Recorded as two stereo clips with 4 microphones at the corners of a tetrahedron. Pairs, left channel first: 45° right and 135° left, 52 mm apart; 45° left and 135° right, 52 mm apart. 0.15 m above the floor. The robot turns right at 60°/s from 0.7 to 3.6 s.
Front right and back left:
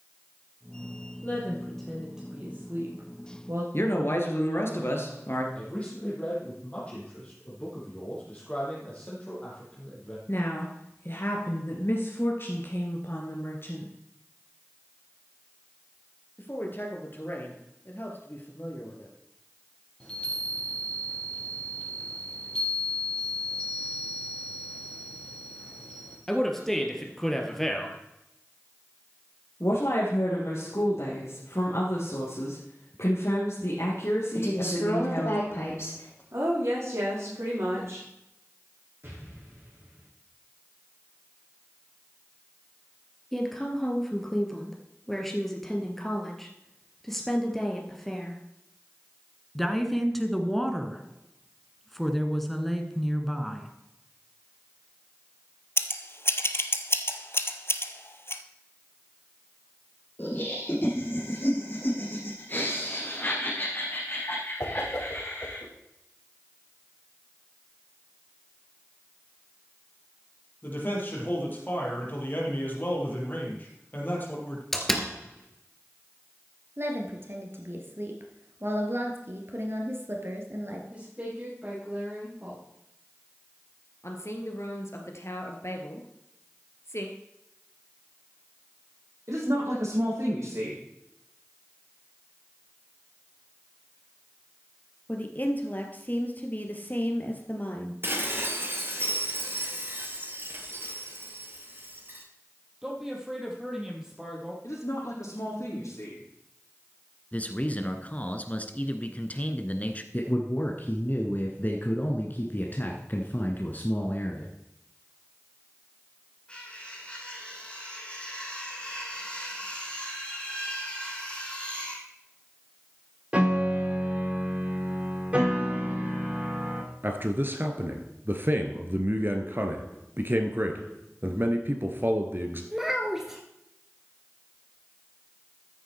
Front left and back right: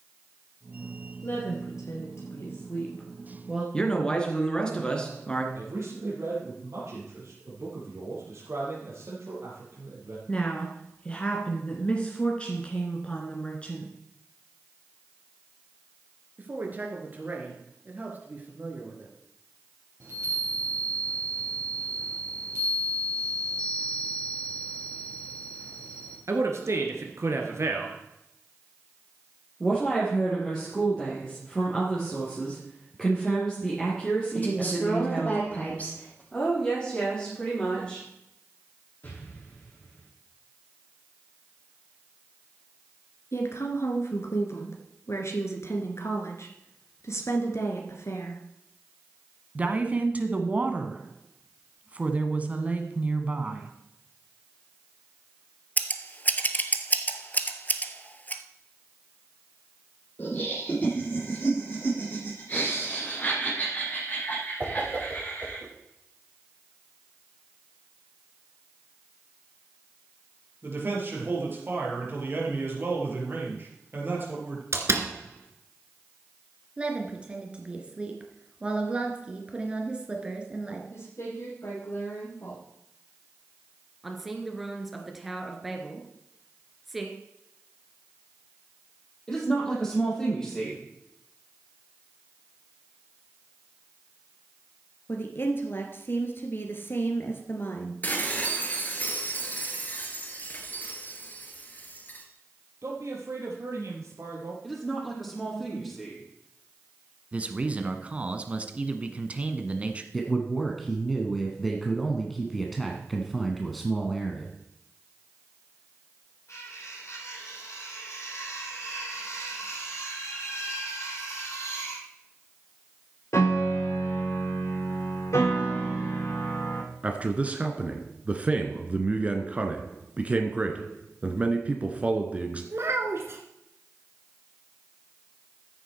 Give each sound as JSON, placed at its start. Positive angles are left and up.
{"t": 1.2, "sound": "a woman speaking", "azimuth_deg": 5, "distance_m": 3.0}
{"t": 3.7, "sound": "a man speaking", "azimuth_deg": -25, "distance_m": 2.5}
{"t": 5.5, "sound": "a man speaking", "azimuth_deg": -110, "distance_m": 4.5}
{"t": 10.3, "sound": "a woman speaking", "azimuth_deg": -20, "distance_m": 1.9}
{"t": 16.4, "sound": "a man speaking", "azimuth_deg": -85, "distance_m": 3.0}
{"t": 20.0, "sound": "a chime", "azimuth_deg": -115, "distance_m": 5.0}
{"t": 26.3, "sound": "a man speaking", "azimuth_deg": -130, "distance_m": 2.5}
{"t": 29.6, "sound": "a woman speaking", "azimuth_deg": -40, "distance_m": 3.5}
{"t": 34.4, "sound": "a woman speaking", "azimuth_deg": -20, "distance_m": 3.5}
{"t": 36.3, "sound": "a woman speaking", "azimuth_deg": 115, "distance_m": 8.5}
{"t": 39.0, "sound": "an explosion", "azimuth_deg": 100, "distance_m": 6.5}
{"t": 43.3, "sound": "a woman speaking", "azimuth_deg": 40, "distance_m": 2.0}
{"t": 49.5, "sound": "a woman speaking", "azimuth_deg": -130, "distance_m": 1.5}
{"t": 55.8, "sound": "scissors", "azimuth_deg": -10, "distance_m": 1.0}
{"t": 60.2, "sound": "laughter", "azimuth_deg": -5, "distance_m": 2.5}
{"t": 64.6, "sound": "a whoosh", "azimuth_deg": -75, "distance_m": 4.5}
{"t": 70.6, "sound": "a man speaking", "azimuth_deg": -90, "distance_m": 4.5}
{"t": 74.7, "sound": "a door slam", "azimuth_deg": -130, "distance_m": 2.0}
{"t": 76.8, "sound": "a woman speaking", "azimuth_deg": 160, "distance_m": 2.5}
{"t": 80.9, "sound": "a woman speaking", "azimuth_deg": 70, "distance_m": 7.0}
{"t": 84.0, "sound": "a woman speaking", "azimuth_deg": -50, "distance_m": 2.5}
{"t": 89.3, "sound": "a woman speaking", "azimuth_deg": 125, "distance_m": 6.5}
{"t": 95.1, "sound": "a woman speaking", "azimuth_deg": 5, "distance_m": 2.5}
{"t": 98.0, "sound": "dishes clattering", "azimuth_deg": 100, "distance_m": 2.0}
{"t": 102.8, "sound": "a man speaking", "azimuth_deg": -145, "distance_m": 4.0}
{"t": 104.6, "sound": "a woman speaking", "azimuth_deg": -50, "distance_m": 6.0}
{"t": 107.3, "sound": "a man speaking", "azimuth_deg": -85, "distance_m": 1.3}
{"t": 110.1, "sound": "a man speaking", "azimuth_deg": -45, "distance_m": 1.3}
{"t": 116.5, "sound": "cutlery clinking", "azimuth_deg": 25, "distance_m": 4.5}
{"t": 123.3, "sound": "a piano", "azimuth_deg": 70, "distance_m": 8.0}
{"t": 127.0, "sound": "a man speaking", "azimuth_deg": 170, "distance_m": 1.9}
{"t": 132.7, "sound": "a child speaking", "azimuth_deg": -145, "distance_m": 1.3}